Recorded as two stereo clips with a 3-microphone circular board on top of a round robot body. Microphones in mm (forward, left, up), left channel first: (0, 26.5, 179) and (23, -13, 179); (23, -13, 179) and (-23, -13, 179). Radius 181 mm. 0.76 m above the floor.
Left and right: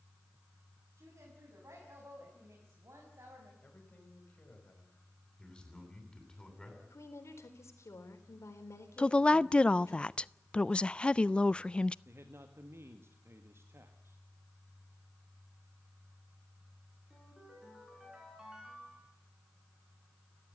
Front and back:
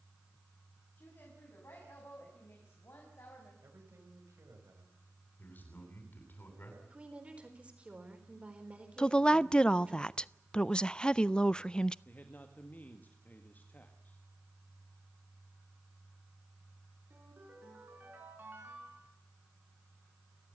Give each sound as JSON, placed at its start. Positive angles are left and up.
{"t": 1.0, "sound": "a woman speaking", "azimuth_deg": -35, "distance_m": 7.0}
{"t": 3.6, "sound": "a man speaking", "azimuth_deg": 180, "distance_m": 6.0}
{"t": 5.4, "sound": "a man speaking", "azimuth_deg": 45, "distance_m": 9.0}
{"t": 6.8, "sound": "a woman speaking", "azimuth_deg": 120, "distance_m": 4.0}
{"t": 9.0, "sound": "a woman speaking", "azimuth_deg": 65, "distance_m": 0.5}
{"t": 12.1, "sound": "a man speaking", "azimuth_deg": -45, "distance_m": 2.0}
{"t": 17.1, "sound": "a ringtone", "azimuth_deg": -135, "distance_m": 7.5}